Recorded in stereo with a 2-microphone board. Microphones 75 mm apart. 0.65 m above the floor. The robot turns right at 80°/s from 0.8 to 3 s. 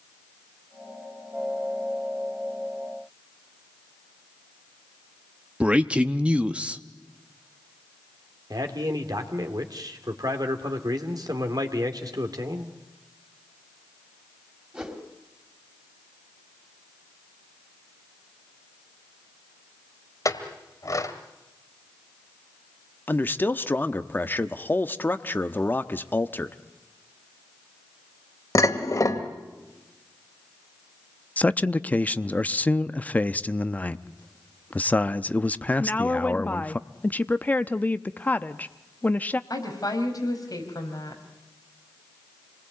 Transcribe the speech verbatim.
Breaking news. Add E and E document which, for private or public reasons, someone might be anxious to obtain. Under still stronger pressure, the whole structure of the rock is altered. Such indications are soon effaced in the night. Besides, it was past the hour, hour went by, when and she prepared to leave the cottage, when a shadow... I defy you to escape from that.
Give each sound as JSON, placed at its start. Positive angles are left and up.
{"t": 5.6, "sound": "a man speaking", "side_deg": -15, "distance_m": 0.7}
{"t": 8.5, "sound": "a man speaking", "side_deg": -60, "distance_m": 2.0}
{"t": 14.7, "sound": "a whoosh", "side_deg": -10, "distance_m": 2.5}
{"t": 20.2, "sound": "a clink", "side_deg": 50, "distance_m": 1.7}
{"t": 23.1, "sound": "a man speaking", "side_deg": 25, "distance_m": 0.8}
{"t": 28.6, "sound": "dishes clattering", "side_deg": 50, "distance_m": 2.0}
{"t": 31.4, "sound": "a man speaking", "side_deg": 20, "distance_m": 0.5}
{"t": 35.8, "sound": "a woman speaking", "side_deg": 20, "distance_m": 0.5}
{"t": 39.5, "sound": "a woman speaking", "side_deg": 55, "distance_m": 5.0}